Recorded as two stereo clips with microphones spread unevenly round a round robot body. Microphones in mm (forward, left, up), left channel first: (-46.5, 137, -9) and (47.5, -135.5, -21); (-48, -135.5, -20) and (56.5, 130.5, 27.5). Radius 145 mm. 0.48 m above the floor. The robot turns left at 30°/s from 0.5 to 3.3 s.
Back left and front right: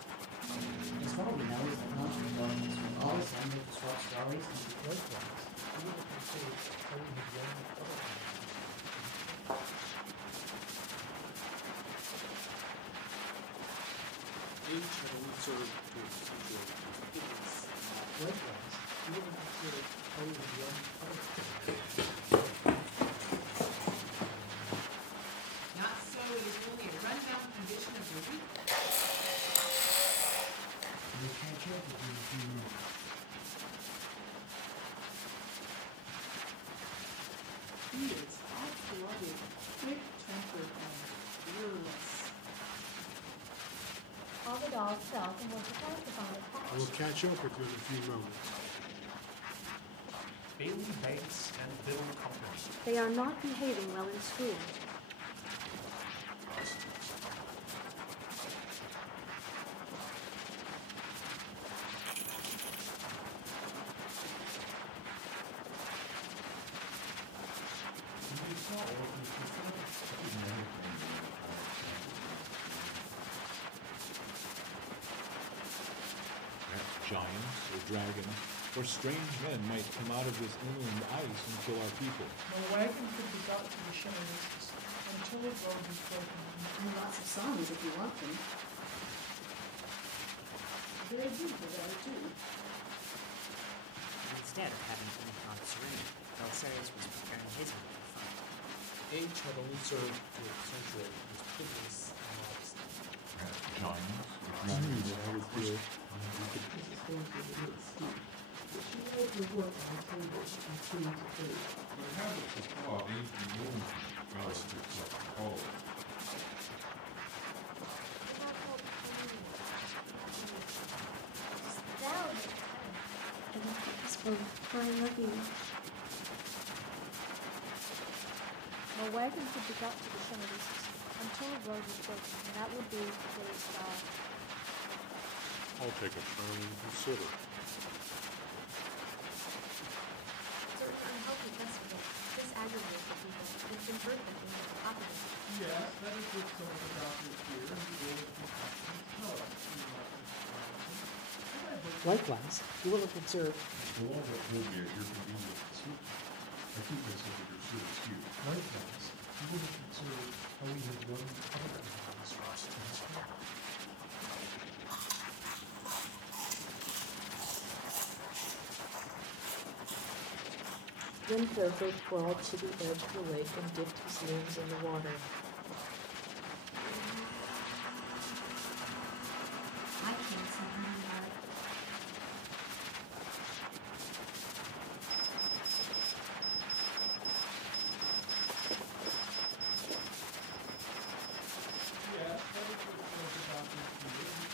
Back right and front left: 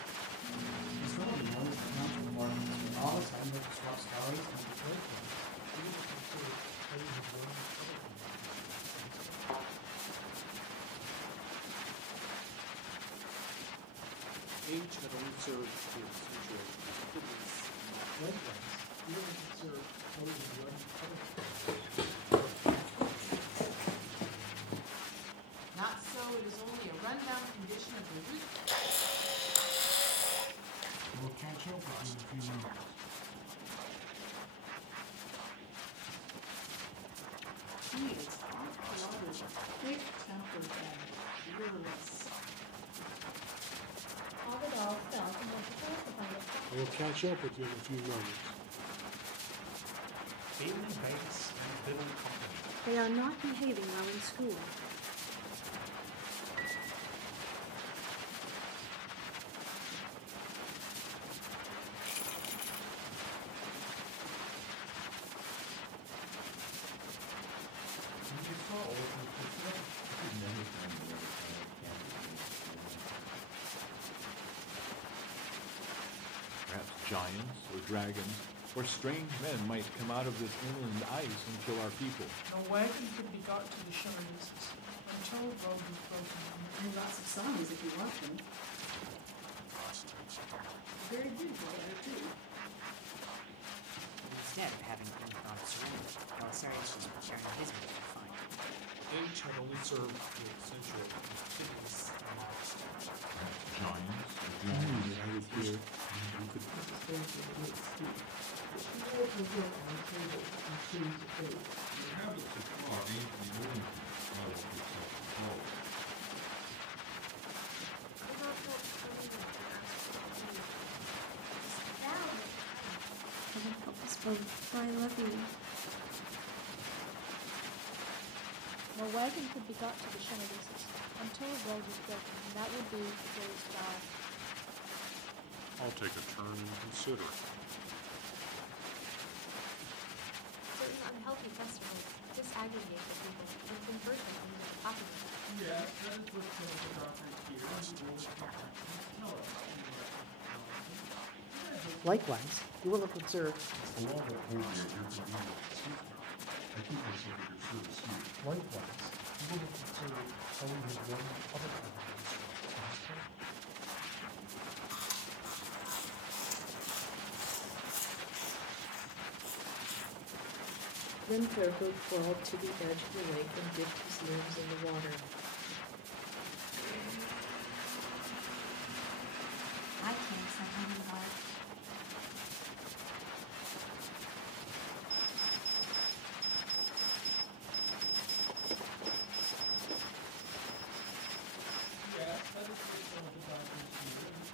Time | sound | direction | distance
1.0 | a man speaking | 70° right | 7.5 m
4.8 | a man speaking | 125° right | 1.7 m
9.5 | a thud | 140° right | 4 m
14.7 | a man speaking | 115° left | 1.4 m
18.2 | a man speaking | 160° right | 8 m
21.4 | running footsteps | 170° left | 3.5 m
25.7 | a woman speaking | 10° right | 4 m
28.6 | a camera shutter | 175° left | 5 m
31.1 | a man speaking | 170° left | 3.5 m
37.9 | a woman speaking | 155° right | 10 m
44.5 | a woman speaking | 170° right | 2 m
46.7 | a man speaking | 140° left | 1.1 m
50.6 | a woman speaking | 100° left | 1.8 m
52.9 | a woman speaking | 20° left | 0.9 m
56.6 | a piano | 25° left | 3 m
62.0 | keys jangling | 140° right | 1.6 m
68.3 | a man speaking | 140° right | 9.5 m
70.1 | a man speaking | 40° right | 4.5 m
76.7 | a man speaking | 55° right | 1.3 m
82.5 | a woman speaking | 125° right | 2.5 m
86.8 | a woman speaking | 5° left | 6 m
91.0 | a man speaking | 175° right | 9.5 m
94.3 | a man speaking | 85° left | 1.3 m
99.1 | a man speaking | 55° left | 2.0 m
103.3 | a man speaking | 80° right | 3.5 m
104.7 | a man speaking | 35° left | 1.1 m
106.7 | a woman speaking | 145° right | 6 m
112.0 | a man speaking | 25° left | 6 m
118.1 | a woman speaking | 90° right | 1.7 m
121.9 | a woman speaking | 150° right | 3.5 m
123.5 | a woman speaking | 90° left | 1.6 m
128.9 | a woman speaking | 10° right | 0.7 m
135.8 | a man speaking | 60° left | 0.8 m
140.8 | a woman speaking | 110° right | 1.5 m
145.5 | a woman speaking | 25° left | 6 m
152.0 | a man speaking | 165° left | 0.9 m
153.8 | a man speaking | 15° right | 3.5 m
158.4 | a man speaking | 15° right | 3 m
164.9 | chewing | 60° right | 4 m
171.3 | a woman speaking | 140° right | 1.5 m
176.8 | a blender | 170° right | 2.5 m
180.0 | a woman speaking | 110° right | 4 m
185.1 | an alarm clock | 5° right | 0.8 m
192.0 | a woman speaking | 170° right | 8.5 m